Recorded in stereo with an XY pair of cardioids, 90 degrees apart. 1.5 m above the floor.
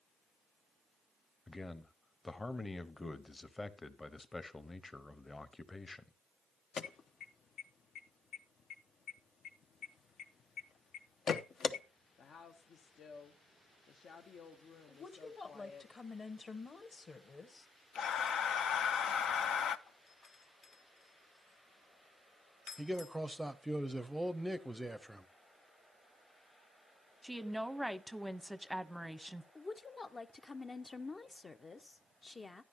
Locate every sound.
1.5 s a man speaking: 25° left, 0.9 m
6.8 s an alarm: 65° left, 0.8 m
12.2 s a woman speaking: 65° left, 0.8 m
14.9 s a woman speaking: 45° left, 1.4 m
17.9 s breathing: 70° left, 0.6 m
19.9 s a doorbell: 65° left, 2 m
22.8 s a man speaking: 5° right, 0.6 m
27.2 s a woman speaking: 5° right, 0.8 m
29.6 s a woman speaking: 35° left, 0.7 m